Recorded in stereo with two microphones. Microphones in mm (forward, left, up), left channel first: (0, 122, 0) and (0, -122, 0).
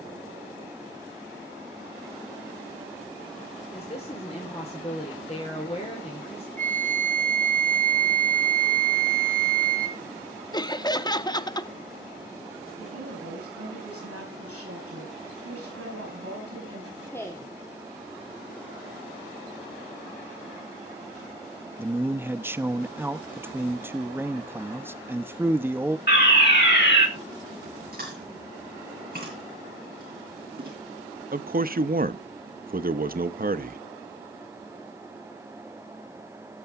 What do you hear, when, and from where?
3.7 s a woman speaking: 25° left (ahead or behind), 2.5 m
6.6 s a flute: 5° left (ahead or behind), 1.9 m
10.5 s laughter: 20° left (ahead or behind), 0.7 m
12.8 s a woman speaking: 75° right (ahead or behind), 7 m
17.0 s a woman speaking: 10° left (ahead or behind), 2 m
21.8 s a man speaking: 10° right (ahead or behind), 0.5 m
26.1 s a fire alarm: 45° left (ahead or behind), 2.5 m
27.9 s chewing: 40° right (ahead or behind), 7 m
31.3 s a man speaking: 40° right (ahead or behind), 0.6 m